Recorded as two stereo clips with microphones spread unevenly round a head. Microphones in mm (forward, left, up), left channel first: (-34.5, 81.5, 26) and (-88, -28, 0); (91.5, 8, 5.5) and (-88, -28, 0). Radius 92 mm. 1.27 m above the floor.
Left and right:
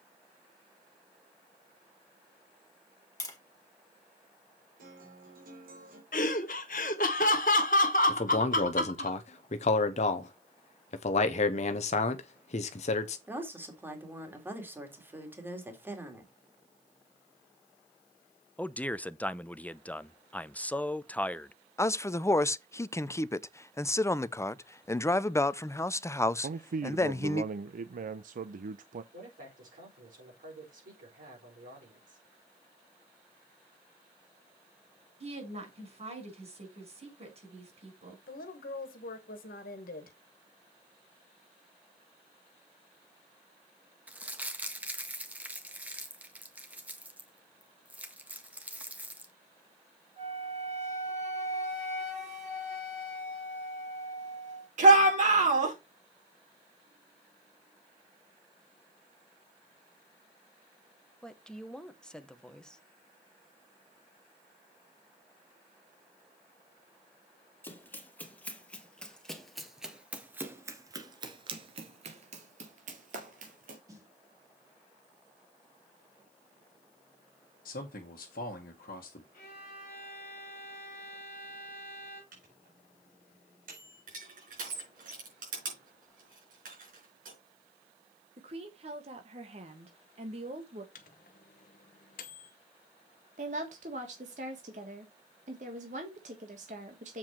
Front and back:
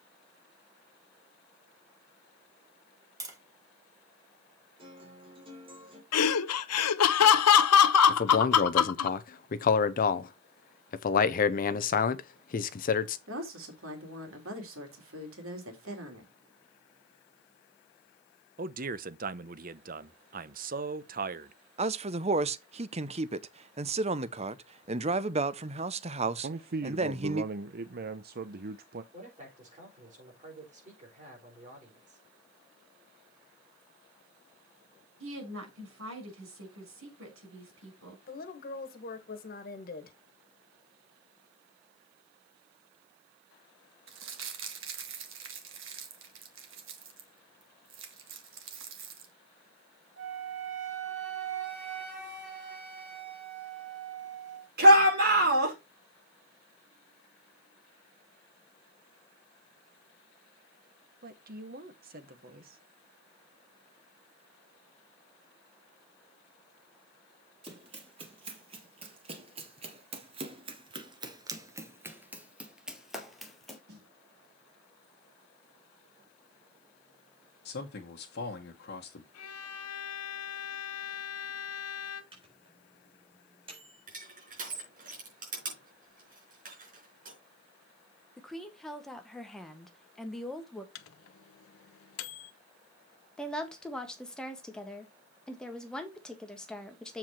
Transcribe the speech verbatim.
If a blonde girl doesn't talk, we call her a doll. If a light-haired man is silent, he's considered... It also supplied the want of other sorts of food to those that fed on it. Oh dear, said Diamond when he had done. I am so tired. As for the horse, he can keep it, and sit on the cart, and drive about from house to house, and then he... The running eight-man sort the huge plan. What effect does confidence on the part of the speaker have on the audience? He had not confided his sacred secret to these people. The little girl's work was not ended. Come on! What do you want? Said the voice. Something was falling across the... The queen held out her hand, and the old woman... They loved to watch the stars together, and there was one particular star which they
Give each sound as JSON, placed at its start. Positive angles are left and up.
{"t": 3.2, "sound": "tapping", "azimuth_deg": 120, "distance_m": 1.8}
{"t": 4.8, "sound": "a guitar", "azimuth_deg": -105, "distance_m": 3.0}
{"t": 6.1, "sound": "laughter", "azimuth_deg": 15, "distance_m": 0.8}
{"t": 8.1, "sound": "a man speaking", "azimuth_deg": 35, "distance_m": 0.7}
{"t": 13.3, "sound": "a woman speaking", "azimuth_deg": 170, "distance_m": 2.5}
{"t": 18.6, "sound": "a man speaking", "azimuth_deg": 145, "distance_m": 0.6}
{"t": 21.8, "sound": "a man speaking", "azimuth_deg": 135, "distance_m": 0.6}
{"t": 26.4, "sound": "a man speaking", "azimuth_deg": -125, "distance_m": 0.5}
{"t": 29.1, "sound": "a man speaking", "azimuth_deg": -115, "distance_m": 4.5}
{"t": 35.2, "sound": "a woman speaking", "azimuth_deg": -150, "distance_m": 5.5}
{"t": 38.3, "sound": "a woman speaking", "azimuth_deg": 55, "distance_m": 1.6}
{"t": 44.1, "sound": "crumpling", "azimuth_deg": 165, "distance_m": 1.5}
{"t": 50.2, "sound": "a flute", "azimuth_deg": -140, "distance_m": 3.5}
{"t": 54.8, "sound": "a shout", "azimuth_deg": -130, "distance_m": 4.5}
{"t": 61.2, "sound": "a woman speaking", "azimuth_deg": 155, "distance_m": 1.2}
{"t": 67.6, "sound": "running footsteps", "azimuth_deg": 130, "distance_m": 3.0}
{"t": 73.9, "sound": "a snare drum", "azimuth_deg": 180, "distance_m": 2.5}
{"t": 77.7, "sound": "a man speaking", "azimuth_deg": 45, "distance_m": 1.2}
{"t": 79.3, "sound": "a violin", "azimuth_deg": 10, "distance_m": 1.9}
{"t": 82.3, "sound": "a microwave", "azimuth_deg": -105, "distance_m": 4.0}
{"t": 84.1, "sound": "crushing", "azimuth_deg": -120, "distance_m": 4.0}
{"t": 88.4, "sound": "a woman speaking", "azimuth_deg": -75, "distance_m": 1.3}
{"t": 91.0, "sound": "a microwave", "azimuth_deg": 25, "distance_m": 0.8}
{"t": 93.4, "sound": "a woman speaking", "azimuth_deg": -75, "distance_m": 1.5}